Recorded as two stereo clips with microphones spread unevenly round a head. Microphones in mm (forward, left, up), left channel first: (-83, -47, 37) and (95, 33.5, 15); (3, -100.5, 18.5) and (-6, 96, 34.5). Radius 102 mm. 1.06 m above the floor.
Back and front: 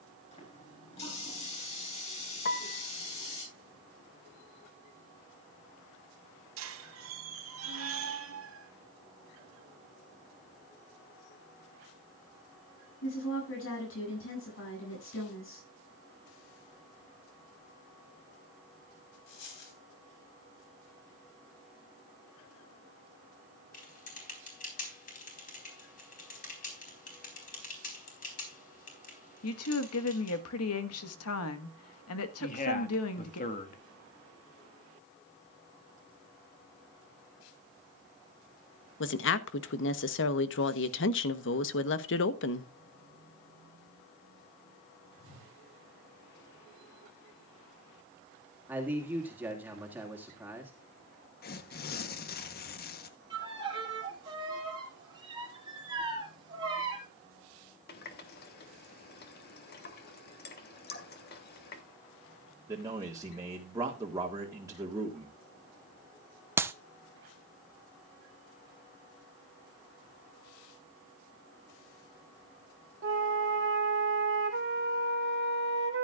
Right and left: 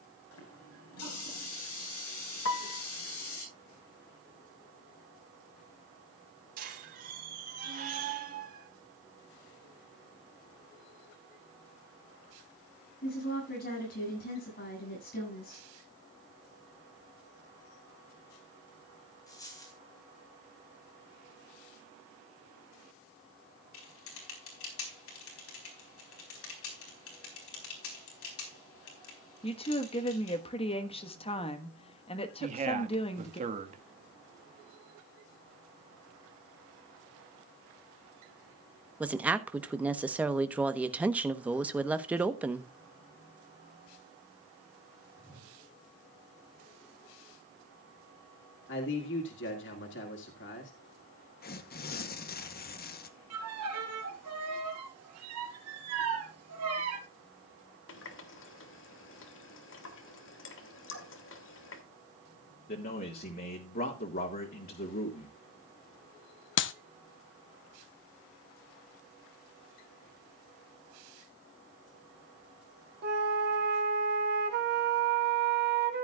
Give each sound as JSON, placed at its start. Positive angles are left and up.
{"t": 0.3, "sound": "a running tap", "azimuth_deg": -95, "distance_m": 9.5}
{"t": 2.5, "sound": "a piano", "azimuth_deg": -110, "distance_m": 1.1}
{"t": 6.6, "sound": "a squeak", "azimuth_deg": 50, "distance_m": 1.8}
{"t": 13.0, "sound": "a woman speaking", "azimuth_deg": -130, "distance_m": 8.0}
{"t": 19.3, "sound": "a dropped coin", "azimuth_deg": -160, "distance_m": 3.5}
{"t": 23.7, "sound": "typing on a keyboard", "azimuth_deg": -105, "distance_m": 4.5}
{"t": 29.4, "sound": "a woman speaking", "azimuth_deg": -150, "distance_m": 1.4}
{"t": 32.4, "sound": "a man speaking", "azimuth_deg": 150, "distance_m": 1.6}
{"t": 39.0, "sound": "a woman speaking", "azimuth_deg": 175, "distance_m": 1.0}
{"t": 45.2, "sound": "a whoosh", "azimuth_deg": -160, "distance_m": 5.0}
{"t": 48.7, "sound": "a man speaking", "azimuth_deg": -55, "distance_m": 2.0}
{"t": 51.4, "sound": "tearing paper", "azimuth_deg": -115, "distance_m": 0.9}
{"t": 53.3, "sound": "a violin", "azimuth_deg": 95, "distance_m": 3.0}
{"t": 57.9, "sound": "a running tap", "azimuth_deg": -115, "distance_m": 1.5}
{"t": 62.7, "sound": "a man speaking", "azimuth_deg": -50, "distance_m": 1.6}
{"t": 66.6, "sound": "a clap", "azimuth_deg": -55, "distance_m": 0.6}
{"t": 73.0, "sound": "a flute", "azimuth_deg": 50, "distance_m": 2.0}